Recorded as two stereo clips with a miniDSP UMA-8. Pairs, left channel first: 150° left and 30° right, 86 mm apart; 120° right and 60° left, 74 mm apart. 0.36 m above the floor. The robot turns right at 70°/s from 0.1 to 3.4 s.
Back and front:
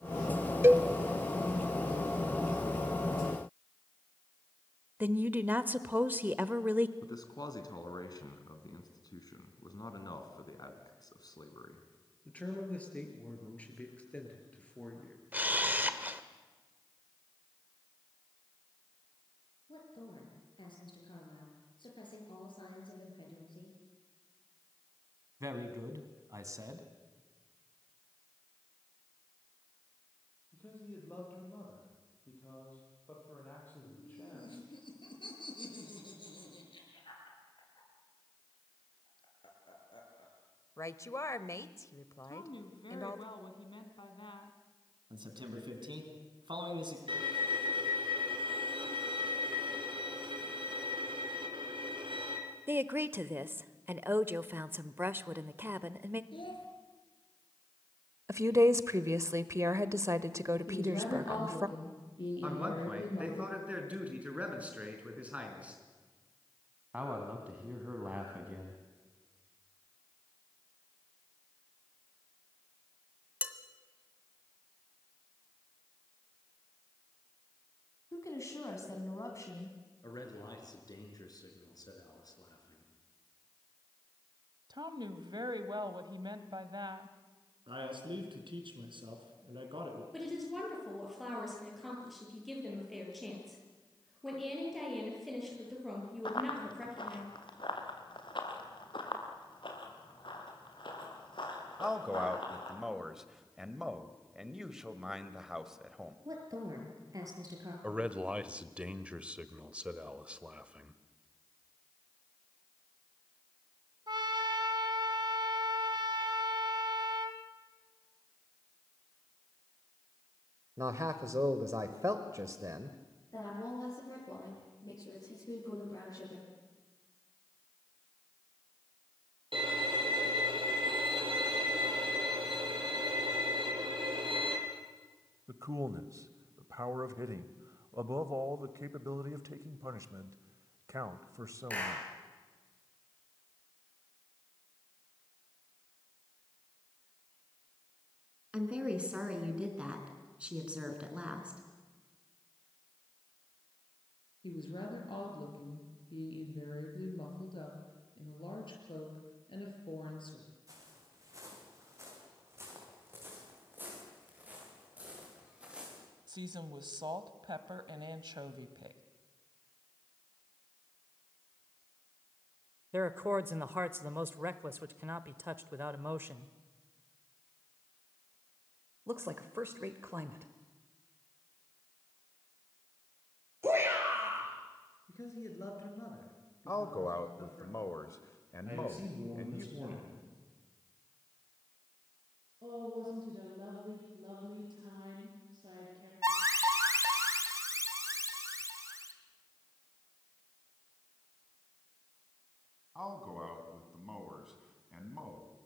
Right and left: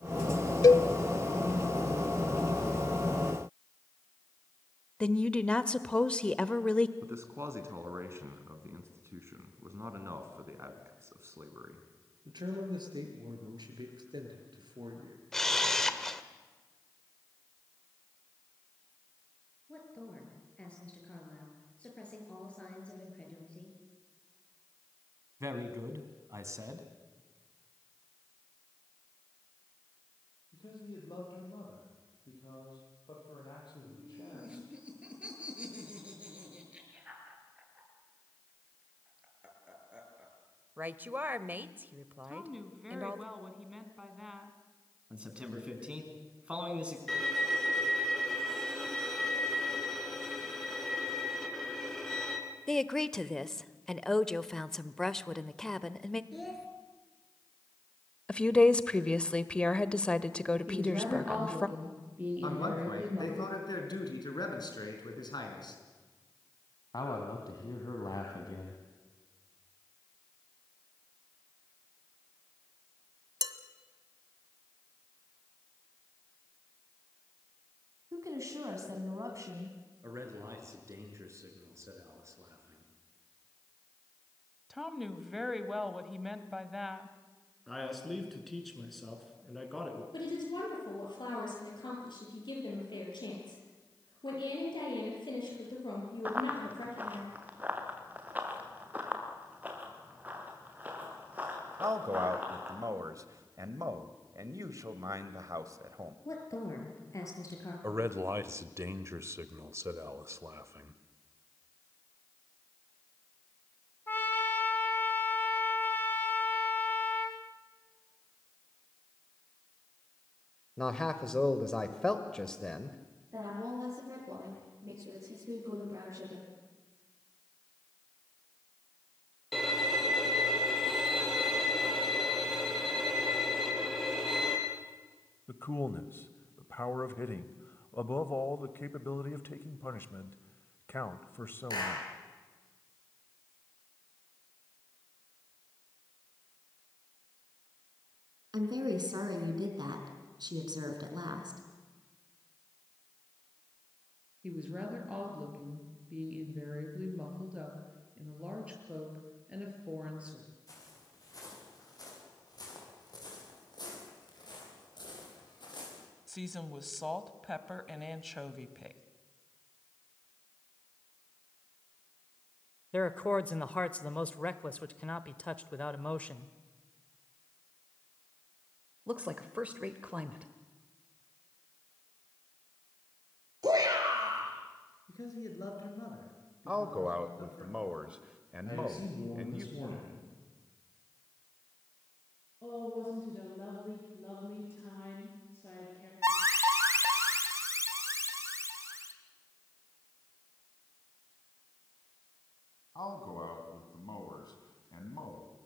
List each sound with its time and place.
0.6 s a cowbell: 90° right, 0.9 m; by 0.9 s 75° right, 0.9 m
5.0 s a woman speaking: 65° right, 0.9 m
7.0 s a man speaking: 115° left, 3 m
12.2 s a man speaking: 75° left, 5.5 m
15.3 s a camera shutter: 45° right, 1.4 m
19.7 s a woman speaking: 165° left, 7.5 m
25.4 s a man speaking: 15° left, 2.5 m
30.5 s a man speaking: 140° right, 9.5 m
33.9 s laughter: 135° left, 7 m
40.8 s a woman speaking: 115° left, 1.1 m
42.2 s a woman speaking: 145° left, 3 m
45.1 s a man speaking: 15° right, 4 m
47.1 s a violin: 35° right, 3.5 m
52.7 s a woman speaking: 45° right, 0.9 m
56.3 s a child speaking: 150° left, 4 m
58.3 s a woman speaking: 50° right, 1.1 m
60.7 s a woman speaking: 125° left, 9.5 m
62.4 s a man speaking: 105° right, 4.5 m
66.9 s a man speaking: 100° right, 2.5 m
73.4 s dishes clattering: 40° left, 1.6 m
78.1 s a woman speaking: 100° left, 3 m
80.0 s a man speaking: 110° left, 5 m
84.7 s a woman speaking: 25° right, 2 m
87.7 s a man speaking: 30° right, 5 m
90.1 s a woman speaking: 120° right, 9.5 m
96.2 s running footsteps: 130° left, 2.5 m
101.8 s a man speaking: 50° left, 1.8 m
106.2 s a woman speaking: 75° right, 6.5 m
107.8 s a man speaking: 40° left, 1.2 m
114.1 s a trumpet: 60° right, 2.5 m
120.8 s a man speaking: 45° right, 1.4 m
123.3 s a woman speaking: 110° left, 8.5 m
129.5 s a violin: 30° right, 5 m
135.5 s a man speaking: 70° right, 1.3 m
141.7 s a clap: 140° right, 5.5 m
148.5 s a woman speaking: 45° left, 4.5 m
154.4 s a woman speaking: 135° left, 6 m
160.7 s footsteps: 80° right, 10 m; by 166.1 s 110° right, 10 m
166.3 s a woman speaking: 30° right, 1.6 m
172.9 s a man speaking: 65° right, 0.9 m
179.1 s a woman speaking: 5° left, 1.1 m
183.6 s a shout: 30° left, 5.5 m
185.1 s a man speaking: 160° right, 5.5 m
186.7 s a man speaking: 130° left, 1.3 m
188.7 s a man speaking: 90° right, 6.5 m
192.6 s a woman speaking: 60° right, 7 m
196.2 s an alarm: 20° left, 1.8 m
202.9 s a man speaking: 115° right, 3.5 m